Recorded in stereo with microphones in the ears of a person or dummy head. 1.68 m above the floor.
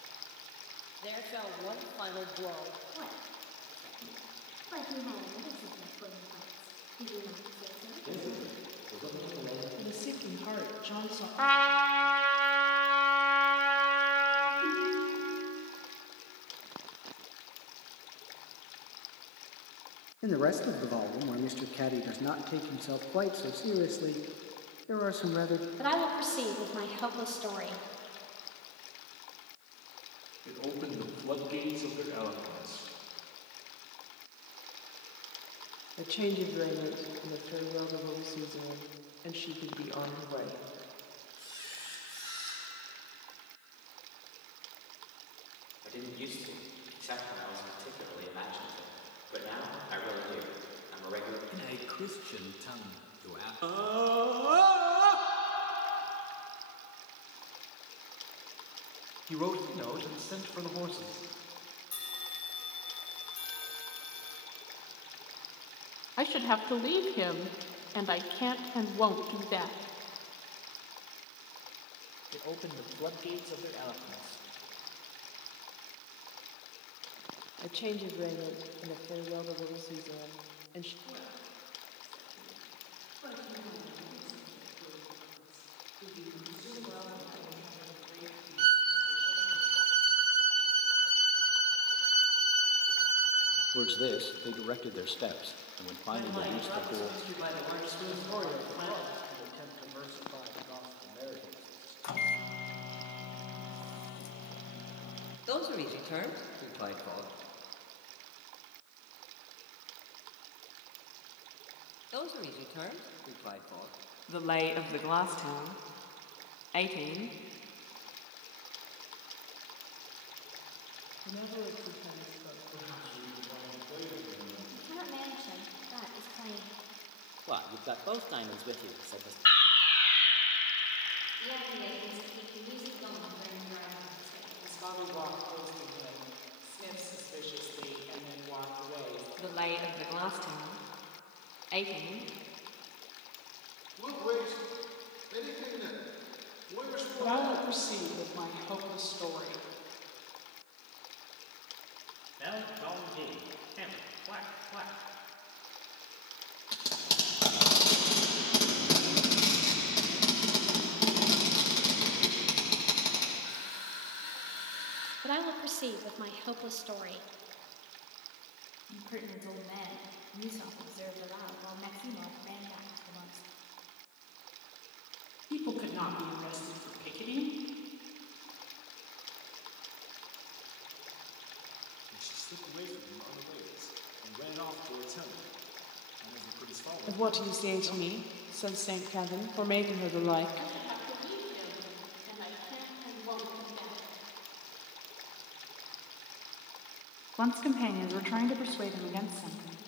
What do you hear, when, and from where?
1.0 s a woman speaking: 30° left (ahead or behind), 2 m; by 2.8 s centre (ahead or behind), 1.1 m
2.9 s a woman speaking: 15° left (ahead or behind), 2.5 m
8.1 s a man speaking: 35° left (ahead or behind), 5 m
9.8 s a woman speaking: 45° left (ahead or behind), 1.3 m
11.4 s a trumpet: 10° left (ahead or behind), 1.3 m
14.6 s a ringtone: 20° left (ahead or behind), 3 m
20.2 s a man speaking: 65° left (ahead or behind), 0.6 m
25.8 s a woman speaking: 5° left (ahead or behind), 2 m
30.4 s a man speaking: 45° left (ahead or behind), 2.5 m
36.0 s a woman speaking: 50° left (ahead or behind), 1.6 m
41.4 s a camera shutter: 25° left (ahead or behind), 1.8 m
45.8 s a man speaking: 50° left (ahead or behind), 5.5 m
51.5 s a man speaking: 55° left (ahead or behind), 0.9 m
53.6 s a scream: 50° right (ahead or behind), 0.6 m
59.3 s a man speaking: 10° left (ahead or behind), 1.4 m
61.9 s a bell: 70° left (ahead or behind), 2.5 m
66.2 s a woman speaking: 20° left (ahead or behind), 0.6 m
72.3 s a man speaking: 35° left (ahead or behind), 0.7 m
77.6 s a woman speaking: 35° left (ahead or behind), 1.0 m
81.0 s a woman speaking: 65° left (ahead or behind), 6 m
86.4 s a woman speaking: 35° left (ahead or behind), 3.5 m
88.6 s a violin: 30° right (ahead or behind), 0.8 m
93.7 s a man speaking: 30° left (ahead or behind), 0.6 m
96.1 s a man speaking: 80° left, 2.5 m
98.1 s a man speaking: 15° left (ahead or behind), 1.5 m
102.0 s a microwave: 55° left (ahead or behind), 0.7 m
105.5 s a man speaking: 45° left (ahead or behind), 1.4 m
112.1 s a man speaking: 40° left (ahead or behind), 1.1 m
114.3 s a woman speaking: 30° left (ahead or behind), 0.7 m
121.2 s a woman speaking: 70° left (ahead or behind), 1.4 m
122.7 s a man speaking: 45° left (ahead or behind), 5 m
124.7 s a woman speaking: 15° left (ahead or behind), 1.7 m
127.5 s a man speaking: 35° right (ahead or behind), 0.6 m
129.4 s a fire alarm: 20° left (ahead or behind), 2 m
131.4 s a woman speaking: 70° left (ahead or behind), 6 m
134.6 s a woman speaking: 15° left (ahead or behind), 4.5 m
139.4 s a woman speaking: 35° left (ahead or behind), 1.9 m
144.0 s a man speaking: 40° left (ahead or behind), 5 m
147.2 s a woman speaking: 25° left (ahead or behind), 2.5 m
152.4 s a man speaking: centre (ahead or behind), 1.9 m
156.7 s tape being pulled: 20° left (ahead or behind), 2 m
163.4 s crushing: 65° left (ahead or behind), 3 m
165.2 s a woman speaking: 40° right (ahead or behind), 0.7 m
168.9 s a woman speaking: 55° left (ahead or behind), 2.5 m
175.5 s a woman speaking: 45° left (ahead or behind), 2.5 m
182.1 s a man speaking: 80° left, 1.8 m
187.1 s a woman speaking: 25° left (ahead or behind), 1.0 m
190.6 s a woman speaking: 60° left (ahead or behind), 4 m
197.4 s a woman speaking: 10° left (ahead or behind), 0.8 m